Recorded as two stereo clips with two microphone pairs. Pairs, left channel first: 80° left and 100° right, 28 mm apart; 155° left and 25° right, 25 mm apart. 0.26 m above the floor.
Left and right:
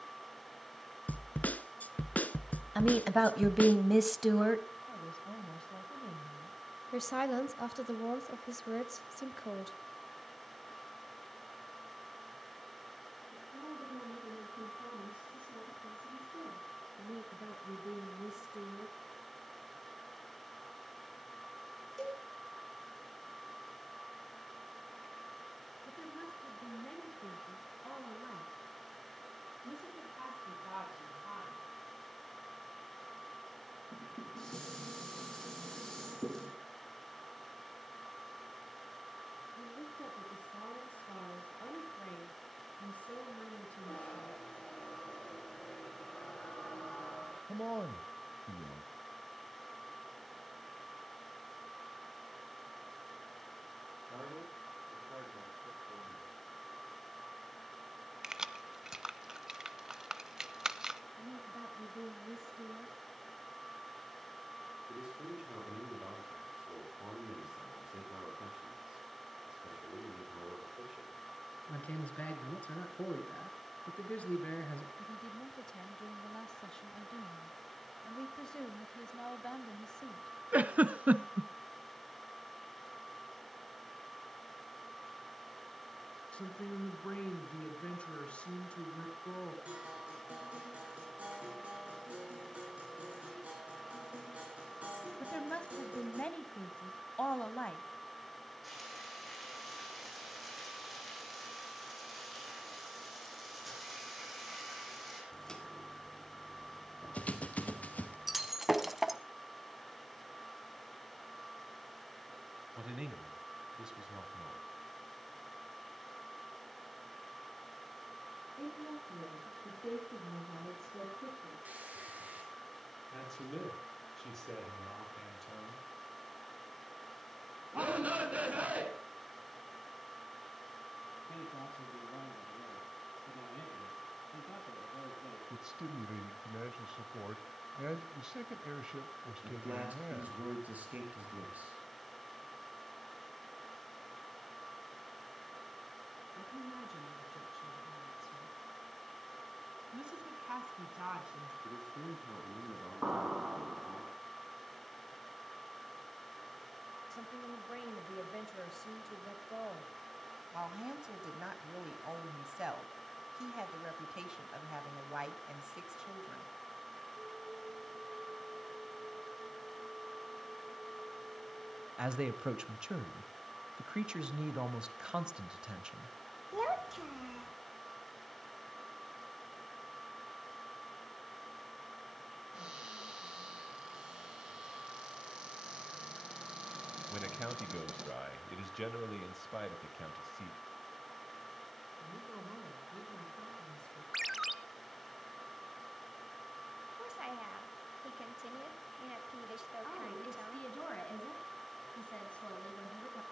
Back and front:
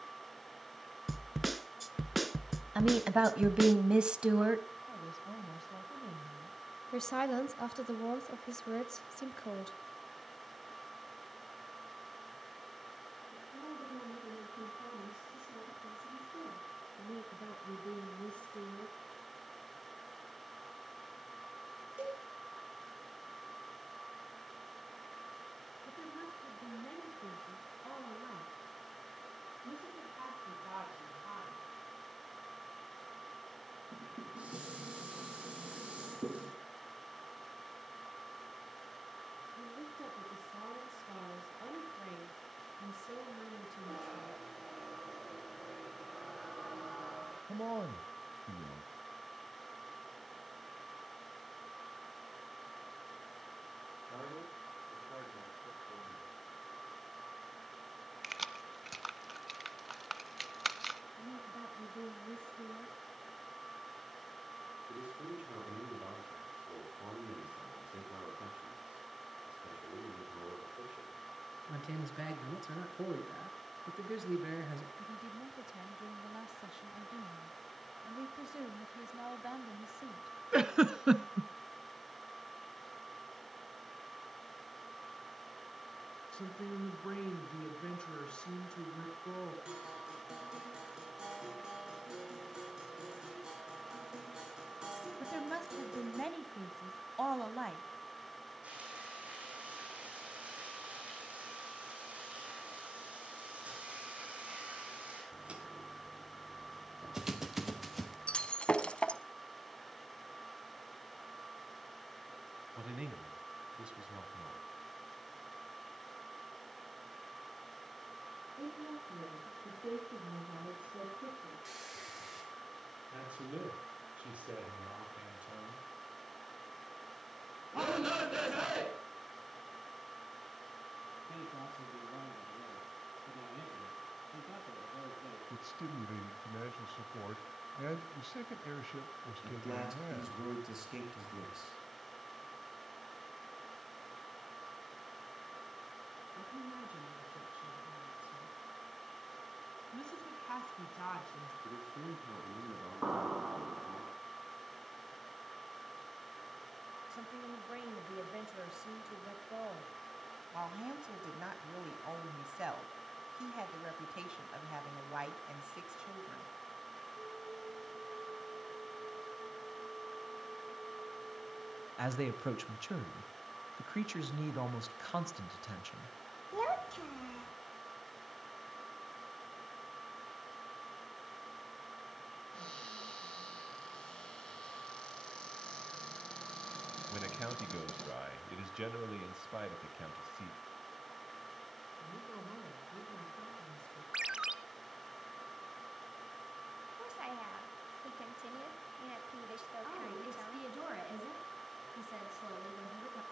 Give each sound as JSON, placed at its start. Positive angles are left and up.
{"t": 1.1, "sound": "a snare drum", "azimuth_deg": 65, "distance_m": 0.6}
{"t": 2.8, "sound": "a woman speaking", "azimuth_deg": -15, "distance_m": 1.2}
{"t": 4.9, "sound": "a woman speaking", "azimuth_deg": 75, "distance_m": 1.7}
{"t": 6.9, "sound": "a woman speaking", "azimuth_deg": 145, "distance_m": 0.9}
{"t": 13.3, "sound": "a woman speaking", "azimuth_deg": -90, "distance_m": 7.0}
{"t": 17.0, "sound": "a woman speaking", "azimuth_deg": -170, "distance_m": 5.0}
{"t": 22.0, "sound": "a cowbell", "azimuth_deg": -10, "distance_m": 7.0}
{"t": 25.9, "sound": "a woman speaking", "azimuth_deg": 135, "distance_m": 3.0}
{"t": 29.6, "sound": "a woman speaking", "azimuth_deg": -30, "distance_m": 7.5}
{"t": 33.9, "sound": "dishes clattering", "azimuth_deg": 5, "distance_m": 8.0}
{"t": 39.6, "sound": "a woman speaking", "azimuth_deg": 65, "distance_m": 5.0}
{"t": 43.9, "sound": "a zipper", "azimuth_deg": 55, "distance_m": 6.5}
{"t": 47.5, "sound": "a man speaking", "azimuth_deg": 45, "distance_m": 1.0}
{"t": 54.1, "sound": "a man speaking", "azimuth_deg": -105, "distance_m": 9.5}
{"t": 58.2, "sound": "keys jangling", "azimuth_deg": -120, "distance_m": 0.8}
{"t": 61.2, "sound": "a woman speaking", "azimuth_deg": 175, "distance_m": 1.9}
{"t": 64.9, "sound": "a man speaking", "azimuth_deg": -45, "distance_m": 6.5}
{"t": 71.7, "sound": "a man speaking", "azimuth_deg": 55, "distance_m": 3.0}
{"t": 75.0, "sound": "a woman speaking", "azimuth_deg": 30, "distance_m": 1.0}
{"t": 80.5, "sound": "a giggle", "azimuth_deg": -90, "distance_m": 0.6}
{"t": 86.3, "sound": "a woman speaking", "azimuth_deg": 110, "distance_m": 3.0}
{"t": 89.7, "sound": "a guitar", "azimuth_deg": -80, "distance_m": 6.5}
{"t": 95.2, "sound": "a woman speaking", "azimuth_deg": 75, "distance_m": 1.3}
{"t": 98.6, "sound": "frying", "azimuth_deg": -15, "distance_m": 8.0}
{"t": 105.3, "sound": "footsteps", "azimuth_deg": 5, "distance_m": 3.0}
{"t": 108.3, "sound": "breaking glass", "azimuth_deg": 175, "distance_m": 1.1}
{"t": 112.8, "sound": "a man speaking", "azimuth_deg": -50, "distance_m": 1.7}
{"t": 118.6, "sound": "a woman speaking", "azimuth_deg": 0, "distance_m": 7.0}
{"t": 121.7, "sound": "a squeak", "azimuth_deg": -110, "distance_m": 3.0}
{"t": 123.1, "sound": "a man speaking", "azimuth_deg": -5, "distance_m": 5.5}
{"t": 127.7, "sound": "a shout", "azimuth_deg": -90, "distance_m": 2.5}
{"t": 131.3, "sound": "a man speaking", "azimuth_deg": 65, "distance_m": 3.0}
{"t": 135.5, "sound": "a man speaking", "azimuth_deg": -115, "distance_m": 1.2}
{"t": 139.4, "sound": "a man speaking", "azimuth_deg": -100, "distance_m": 4.5}
{"t": 146.3, "sound": "a woman speaking", "azimuth_deg": -15, "distance_m": 4.0}
{"t": 149.9, "sound": "a woman speaking", "azimuth_deg": -155, "distance_m": 3.0}
{"t": 151.6, "sound": "a man speaking", "azimuth_deg": 5, "distance_m": 3.0}
{"t": 153.0, "sound": "an explosion", "azimuth_deg": -65, "distance_m": 1.7}
{"t": 157.1, "sound": "a woman speaking", "azimuth_deg": 10, "distance_m": 1.4}
{"t": 160.5, "sound": "a woman speaking", "azimuth_deg": -55, "distance_m": 1.6}
{"t": 167.1, "sound": "a flute", "azimuth_deg": -55, "distance_m": 7.0}
{"t": 172.0, "sound": "a man speaking", "azimuth_deg": -115, "distance_m": 1.1}
{"t": 176.5, "sound": "a child speaking", "azimuth_deg": -175, "distance_m": 0.6}
{"t": 182.5, "sound": "a cupboard door", "azimuth_deg": -150, "distance_m": 7.0}
{"t": 187.1, "sound": "a man speaking", "azimuth_deg": 0, "distance_m": 1.1}
{"t": 192.0, "sound": "a woman speaking", "azimuth_deg": 125, "distance_m": 3.5}
{"t": 194.1, "sound": "a ringtone", "azimuth_deg": -20, "distance_m": 0.6}
{"t": 197.0, "sound": "a woman speaking", "azimuth_deg": -50, "distance_m": 1.2}
{"t": 199.8, "sound": "a woman speaking", "azimuth_deg": 45, "distance_m": 3.0}